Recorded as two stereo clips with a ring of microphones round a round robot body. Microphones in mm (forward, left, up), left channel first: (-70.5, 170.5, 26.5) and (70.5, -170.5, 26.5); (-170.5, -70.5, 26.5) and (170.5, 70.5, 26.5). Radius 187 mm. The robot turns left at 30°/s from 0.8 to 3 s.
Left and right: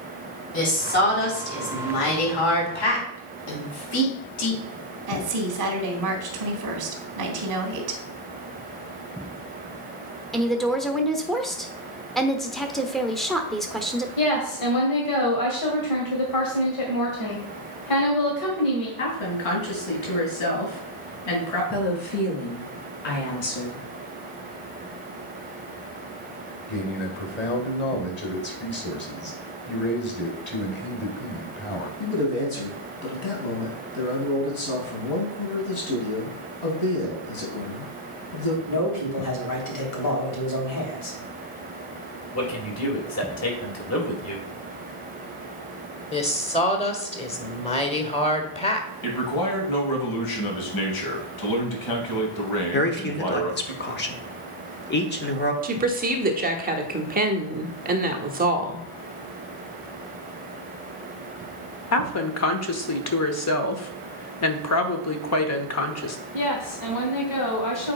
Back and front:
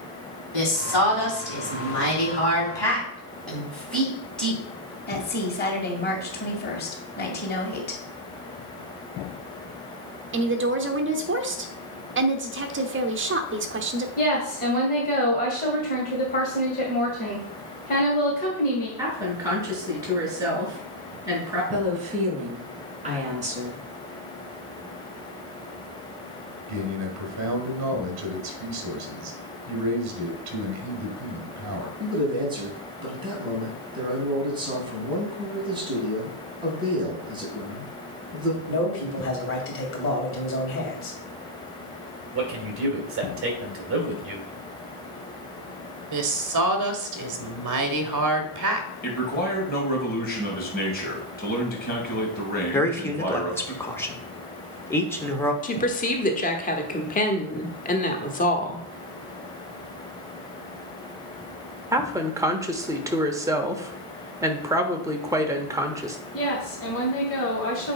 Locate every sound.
0.5 s a woman speaking: straight behind, 3.5 m; by 4.6 s 115° left, 3.5 m
5.1 s a woman speaking: 95° right, 2.0 m
10.3 s a woman speaking: 25° left, 0.9 m
14.2 s a woman speaking: 140° left, 2 m
19.0 s a woman speaking: 105° left, 5 m
21.7 s a woman speaking: 95° left, 4 m
26.7 s a man speaking: 55° left, 2 m
32.0 s a man speaking: 100° left, 3.5 m
38.7 s a man speaking: 150° left, 3 m
42.3 s a man speaking: 70° left, 2.5 m
46.1 s a woman speaking: 45° left, 1.4 m
49.0 s a man speaking: 140° left, 2.5 m
52.7 s a man speaking: 125° left, 1.1 m
55.6 s a woman speaking: 110° right, 1.2 m
61.9 s a woman speaking: 100° left, 1.1 m
66.3 s a woman speaking: 145° left, 3 m